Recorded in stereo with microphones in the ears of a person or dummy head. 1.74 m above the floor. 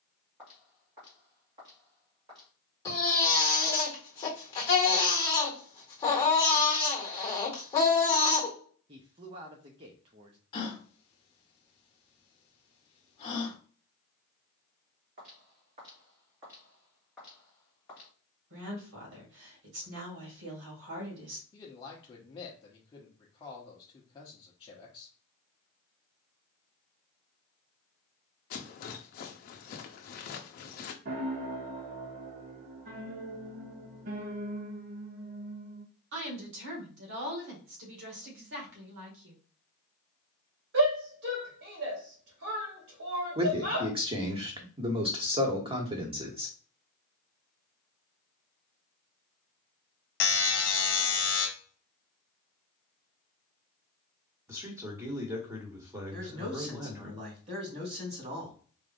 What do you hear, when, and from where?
0.4 s footsteps: 10° right (ahead or behind), 1.8 m; by 2.5 s 25° right (ahead or behind), 2 m
2.9 s a baby crying: 20° left (ahead or behind), 1.9 m
8.9 s a man speaking: 20° right (ahead or behind), 0.6 m
10.5 s a gasp: 30° left (ahead or behind), 1.3 m
15.2 s footsteps: 40° right (ahead or behind), 2 m; by 18.1 s 20° left (ahead or behind), 1.8 m
18.5 s a woman speaking: 70° right (ahead or behind), 2.5 m
21.5 s a man speaking: 25° left (ahead or behind), 1.0 m
28.5 s a rattle: 45° left (ahead or behind), 0.8 m
31.1 s a piano: 35° right (ahead or behind), 0.6 m
36.1 s a woman speaking: 65° right (ahead or behind), 1.7 m
40.7 s a shout: 75° right (ahead or behind), 2.5 m
43.4 s a man speaking: 25° right (ahead or behind), 1.0 m
50.2 s a buzzer: 50° left (ahead or behind), 0.9 m
54.5 s a man speaking: 15° right (ahead or behind), 1.1 m
56.1 s a man speaking: 35° right (ahead or behind), 3 m